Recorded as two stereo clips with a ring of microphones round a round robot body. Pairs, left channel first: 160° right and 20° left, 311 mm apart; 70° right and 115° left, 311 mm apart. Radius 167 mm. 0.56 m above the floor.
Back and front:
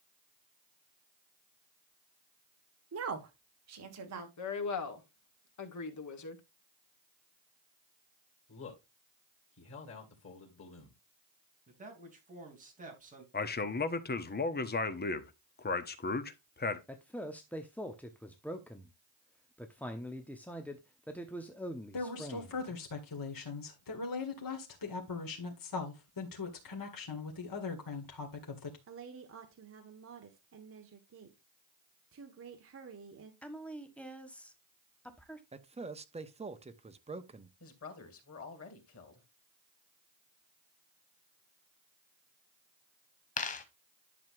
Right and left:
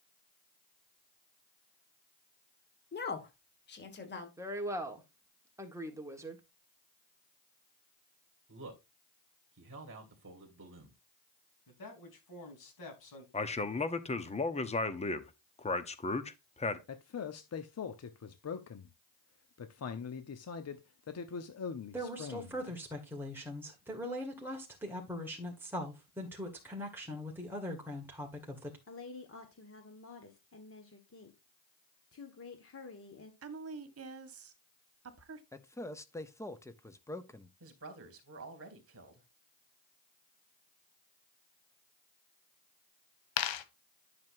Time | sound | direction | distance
2.9 | a woman speaking | 15° right | 1.4 m
4.4 | a woman speaking | 170° right | 1.7 m
8.5 | a man speaking | 160° left | 2.5 m
11.7 | a man speaking | 45° right | 4 m
13.3 | a man speaking | 125° right | 1.1 m
16.9 | a man speaking | 75° right | 0.9 m
21.9 | a woman speaking | 165° right | 2 m
28.9 | a woman speaking | 25° right | 1.4 m
33.4 | a woman speaking | 120° left | 1.6 m
35.5 | a man speaking | straight ahead | 0.9 m
37.6 | a woman speaking | 160° left | 2.5 m
43.4 | a dropped coin | 90° right | 0.8 m